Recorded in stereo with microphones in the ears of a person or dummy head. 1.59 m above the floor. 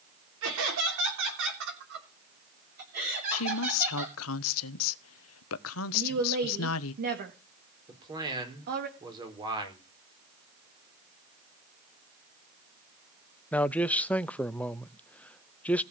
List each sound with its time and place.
0.4 s laughter: 80° right, 4 m; by 4.2 s 40° right (ahead or behind), 4.5 m
3.3 s a woman speaking: 80° left, 1.3 m
5.9 s a woman speaking: 55° right (ahead or behind), 2 m
7.9 s a man speaking: 25° right (ahead or behind), 4.5 m
13.5 s a man speaking: 10° left (ahead or behind), 0.8 m